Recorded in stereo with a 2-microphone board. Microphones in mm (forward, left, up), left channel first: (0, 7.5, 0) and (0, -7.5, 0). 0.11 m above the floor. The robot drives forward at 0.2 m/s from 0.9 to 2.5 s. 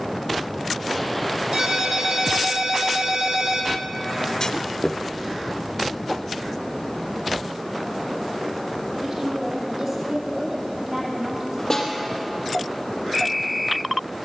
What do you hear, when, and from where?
1.5 s a ringtone: 65° right (ahead or behind), 2.5 m
4.4 s a clunk: 35° left (ahead or behind), 0.7 m
8.9 s a woman speaking: 55° right (ahead or behind), 4 m
11.7 s a snare drum: 15° left (ahead or behind), 3.5 m